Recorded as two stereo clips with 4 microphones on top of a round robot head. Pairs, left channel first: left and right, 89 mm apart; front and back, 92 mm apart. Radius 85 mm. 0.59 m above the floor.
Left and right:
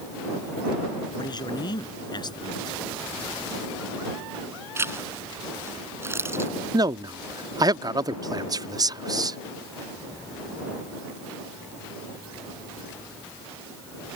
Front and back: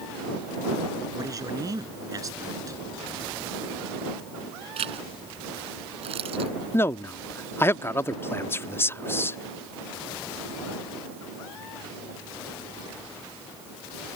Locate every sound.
1.1 s a man speaking: 130° left
4.8 s a zipper: 150° right
6.7 s a man speaking: 60° right